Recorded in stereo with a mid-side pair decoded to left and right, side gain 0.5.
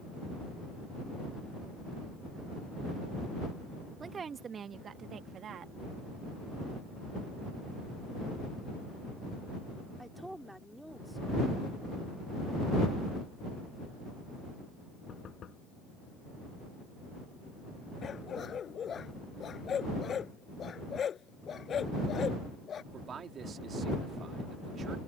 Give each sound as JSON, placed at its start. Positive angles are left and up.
{"t": 4.0, "sound": "a woman speaking", "azimuth_deg": -35}
{"t": 10.0, "sound": "a woman speaking", "azimuth_deg": -5}
{"t": 15.1, "sound": "knocking", "azimuth_deg": 55}
{"t": 18.0, "sound": "a dog barking", "azimuth_deg": 45}
{"t": 22.9, "sound": "a man speaking", "azimuth_deg": -45}